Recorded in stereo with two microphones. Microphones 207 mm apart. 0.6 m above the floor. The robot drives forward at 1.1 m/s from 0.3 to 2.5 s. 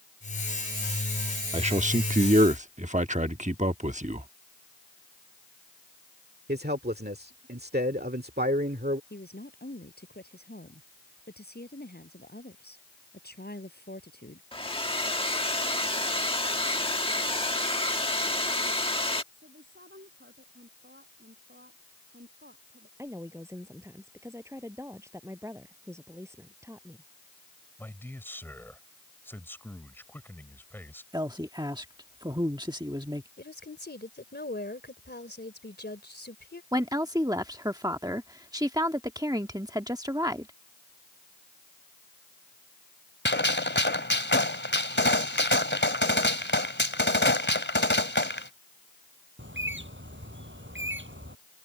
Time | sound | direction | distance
1.5 | a man speaking | 35° right (ahead or behind) | ?
6.5 | a man speaking | 55° right (ahead or behind) | ?
9.1 | a woman speaking | 55° left (ahead or behind) | ?
14.5 | a hair dryer | 30° left (ahead or behind) | ?
19.3 | a woman speaking | 65° right (ahead or behind) | ?
23.0 | a woman speaking | 15° right (ahead or behind) | ?
27.8 | a man speaking | 10° left (ahead or behind) | ?
31.1 | a man speaking | 20° right (ahead or behind) | ?
33.4 | a woman speaking | 60° left (ahead or behind) | ?
36.7 | a woman speaking | 20° right (ahead or behind) | ?
43.2 | a gunshot | 75° left (ahead or behind) | ?
49.4 | a bird | 80° right | ?